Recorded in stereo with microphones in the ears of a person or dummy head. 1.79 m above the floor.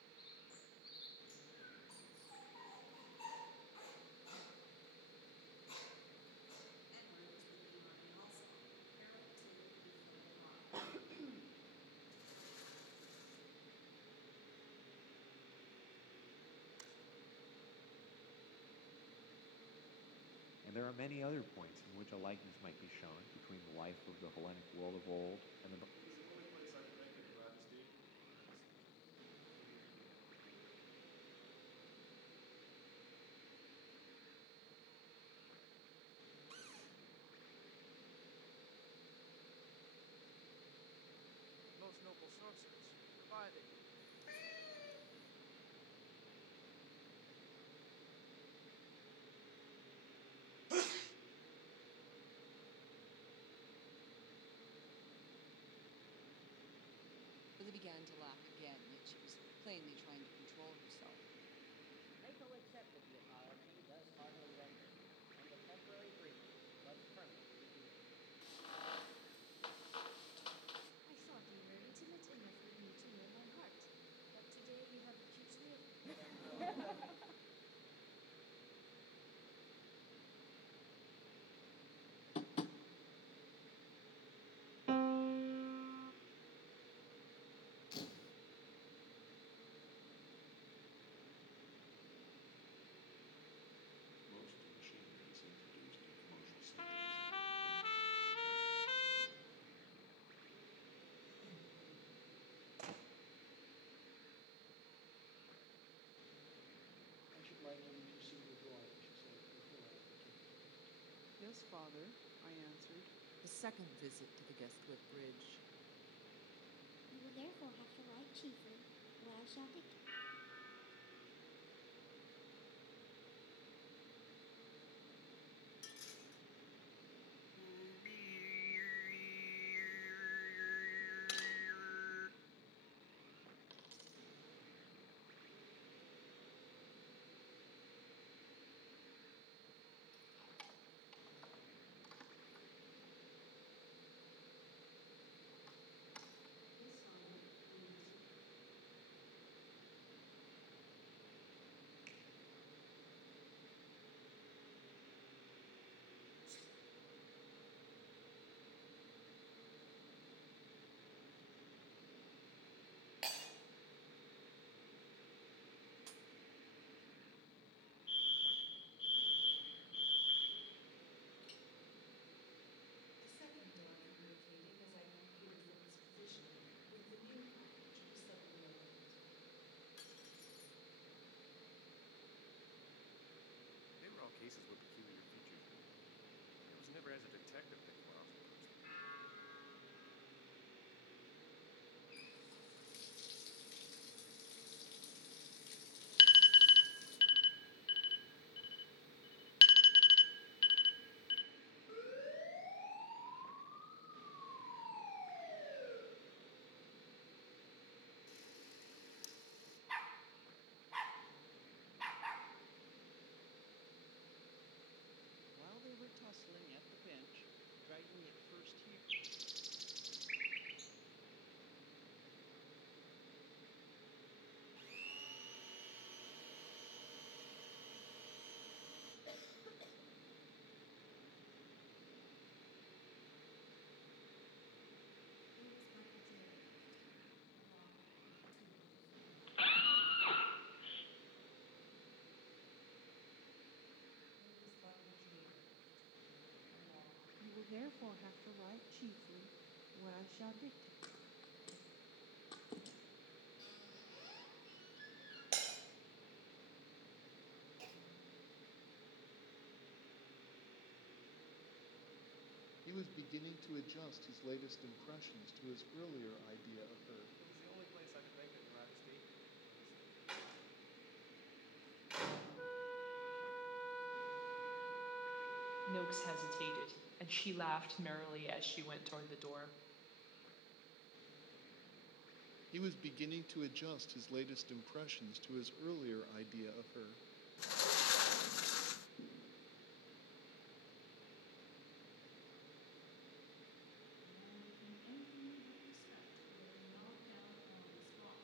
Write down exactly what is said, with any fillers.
And there are many other points in which a likeness might be shown between the life of the Hellenic world of old and the... Is it only when such rank and majesty? Most noble sorcerers, provided. Lily began to laugh again, yet she was plainly trying to control herself. Mako accepted the apology thus heartily rendered, and the temporary breach was permanently removed. I thought you were intimate enough with me to know my heart, but today you have accused me of... Yes, Father, I answered. The second visit to the Guestwick Bridge. You will therefore have to write chiefly, or I shall dictate. All cases with peculiar features. It was never as a detective that came off. Tussling at the bench, dragging it first here. Therefore have to write chiefly what I shall dictate. He was beginning to adjust his latest impressions to his earlier idea of her. It was the only place I could make it, Your Majesty. Noakes hesitated, and she laughed merrily as she went toward the door. He was beginning to adjust his latest impressions to his earlier idea of her.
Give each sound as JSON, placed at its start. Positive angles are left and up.
{"t": 0.2, "sound": "a bird", "side_deg": 25, "distance_m": 3.0}
{"t": 1.9, "sound": "a dog barking", "side_deg": 30, "distance_m": 7.0}
{"t": 6.9, "sound": "a woman speaking", "side_deg": 90, "distance_m": 5.5}
{"t": 10.7, "sound": "a cough", "side_deg": -15, "distance_m": 1.8}
{"t": 12.1, "sound": "a sliding door", "side_deg": 85, "distance_m": 2.5}
{"t": 16.8, "sound": "typing on a keyboard", "side_deg": -80, "distance_m": 6.0}
{"t": 20.6, "sound": "a man speaking", "side_deg": 35, "distance_m": 0.6}
{"t": 25.9, "sound": "a man speaking", "side_deg": -85, "distance_m": 5.0}
{"t": 36.5, "sound": "a cupboard door", "side_deg": -35, "distance_m": 1.5}
{"t": 41.7, "sound": "a woman speaking", "side_deg": -65, "distance_m": 0.7}
{"t": 44.0, "sound": "a cat meowing", "side_deg": 50, "distance_m": 2.0}
{"t": 50.7, "sound": "a sneeze", "side_deg": -50, "distance_m": 0.7}
{"t": 57.6, "sound": "a woman speaking", "side_deg": -25, "distance_m": 0.7}
{"t": 62.2, "sound": "a man speaking", "side_deg": -10, "distance_m": 1.3}
{"t": 68.4, "sound": "a crack", "side_deg": 30, "distance_m": 1.3}
{"t": 71.1, "sound": "a woman speaking", "side_deg": -60, "distance_m": 2.0}
{"t": 76.0, "sound": "laughter", "side_deg": -5, "distance_m": 0.6}
{"t": 82.3, "sound": "tapping", "side_deg": 35, "distance_m": 0.9}
{"t": 84.9, "sound": "a piano", "side_deg": -35, "distance_m": 0.8}
{"t": 87.9, "sound": "a camera shutter", "side_deg": 25, "distance_m": 1.3}
{"t": 94.3, "sound": "a man speaking", "side_deg": 45, "distance_m": 3.5}
{"t": 96.8, "sound": "a trumpet", "side_deg": 30, "distance_m": 0.6}
{"t": 101.2, "sound": "laughter", "side_deg": 65, "distance_m": 9.5}
{"t": 102.8, "sound": "a gunshot", "side_deg": -40, "distance_m": 1.5}
{"t": 107.3, "sound": "a man speaking", "side_deg": 5, "distance_m": 5.0}
{"t": 111.4, "sound": "a woman speaking", "side_deg": -15, "distance_m": 0.5}
{"t": 113.4, "sound": "a woman speaking", "side_deg": -60, "distance_m": 0.6}
{"t": 117.1, "sound": "a woman speaking", "side_deg": 30, "distance_m": 1.2}
{"t": 120.1, "sound": "a bell", "side_deg": 15, "distance_m": 0.8}
{"t": 125.8, "sound": "dishes clattering", "side_deg": 60, "distance_m": 1.8}
{"t": 127.6, "sound": "singing", "side_deg": 75, "distance_m": 0.6}
{"t": 131.3, "sound": "typing on a keyboard", "side_deg": 55, "distance_m": 3.0}
{"t": 133.7, "sound": "a dropped coin", "side_deg": -10, "distance_m": 2.5}
{"t": 140.1, "sound": "keys jangling", "side_deg": 5, "distance_m": 2.0}
{"t": 146.8, "sound": "a woman speaking", "side_deg": 80, "distance_m": 6.5}
{"t": 152.1, "sound": "a finger snap", "side_deg": -50, "distance_m": 5.0}
{"t": 156.5, "sound": "a sneeze", "side_deg": -55, "distance_m": 8.5}
{"t": 163.2, "sound": "breaking glass", "side_deg": 0, "distance_m": 7.0}
{"t": 166.1, "sound": "a pop", "side_deg": -75, "distance_m": 1.8}
{"t": 168.1, "sound": "a fire alarm", "side_deg": 25, "distance_m": 3.0}
{"t": 171.4, "sound": "a clink", "side_deg": 35, "distance_m": 4.0}
{"t": 173.2, "sound": "a woman speaking", "side_deg": 55, "distance_m": 6.5}
{"t": 180.0, "sound": "cutlery clinking", "side_deg": 75, "distance_m": 3.5}
{"t": 184.0, "sound": "a man speaking", "side_deg": 60, "distance_m": 0.8}
{"t": 188.8, "sound": "a bell", "side_deg": 45, "distance_m": 7.5}
{"t": 192.1, "sound": "a running tap", "side_deg": 60, "distance_m": 2.5}
{"t": 196.2, "sound": "an alarm", "side_deg": 30, "distance_m": 0.9}
{"t": 201.9, "sound": "a siren", "side_deg": 55, "distance_m": 9.0}
{"t": 208.3, "sound": "a camera shutter", "side_deg": 70, "distance_m": 3.0}
{"t": 209.9, "sound": "a dog barking", "side_deg": -5, "distance_m": 4.5}
{"t": 215.5, "sound": "a woman speaking", "side_deg": -50, "distance_m": 0.8}
{"t": 219.1, "sound": "a bird", "side_deg": -5, "distance_m": 1.5}
{"t": 224.8, "sound": "a blender", "side_deg": -10, "distance_m": 2.5}
{"t": 229.2, "sound": "a cough", "side_deg": 30, "distance_m": 2.5}
{"t": 235.6, "sound": "a woman speaking", "side_deg": 65, "distance_m": 3.0}
{"t": 239.5, "sound": "a scream", "side_deg": 30, "distance_m": 2.0}
{"t": 244.4, "sound": "a woman speaking", "side_deg": -50, "distance_m": 9.0}
{"t": 247.4, "sound": "a woman speaking", "side_deg": -50, "distance_m": 0.8}
{"t": 251.0, "sound": "a thud", "side_deg": 30, "distance_m": 2.5}
{"t": 253.6, "sound": "a squeak", "side_deg": 25, "distance_m": 7.0}
{"t": 255.5, "sound": "breaking glass", "side_deg": -65, "distance_m": 4.0}
{"t": 257.8, "sound": "a clunk", "side_deg": -50, "distance_m": 5.5}
{"t": 262.9, "sound": "a man speaking", "side_deg": 20, "distance_m": 1.2}
{"t": 267.4, "sound": "a man speaking", "side_deg": -50, "distance_m": 2.0}
{"t": 270.3, "sound": "a door slam", "side_deg": -5, "distance_m": 4.5}
{"t": 272.6, "sound": "a flute", "side_deg": 0, "distance_m": 1.0}
{"t": 275.9, "sound": "a woman speaking", "side_deg": 5, "distance_m": 2.5}
{"t": 282.7, "sound": "a man speaking", "side_deg": -50, "distance_m": 0.6}
{"t": 287.6, "sound": "a sliding door", "side_deg": 85, "distance_m": 0.5}
{"t": 289.2, "sound": "a thud", "side_deg": 80, "distance_m": 10.0}
{"t": 294.2, "sound": "a woman speaking", "side_deg": 75, "distance_m": 3.5}